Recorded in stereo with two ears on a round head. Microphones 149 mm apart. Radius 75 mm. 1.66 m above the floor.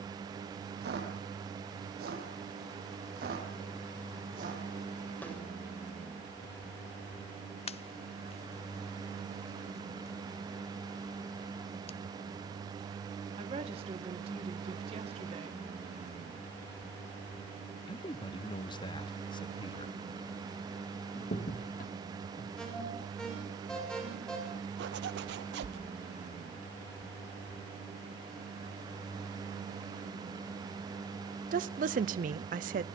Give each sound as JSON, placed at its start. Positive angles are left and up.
{"t": 0.8, "sound": "footsteps", "side_deg": -65, "distance_m": 4.0}
{"t": 5.2, "sound": "a snare drum", "side_deg": 10, "distance_m": 6.0}
{"t": 7.7, "sound": "a pop", "side_deg": 40, "distance_m": 0.5}
{"t": 13.4, "sound": "a woman speaking", "side_deg": -35, "distance_m": 2.0}
{"t": 17.9, "sound": "a man speaking", "side_deg": 30, "distance_m": 0.6}
{"t": 21.1, "sound": "a crack", "side_deg": 50, "distance_m": 2.5}
{"t": 22.6, "sound": "an alarm", "side_deg": 5, "distance_m": 7.0}
{"t": 24.8, "sound": "a zipper", "side_deg": -75, "distance_m": 0.7}
{"t": 31.5, "sound": "a woman speaking", "side_deg": -50, "distance_m": 0.8}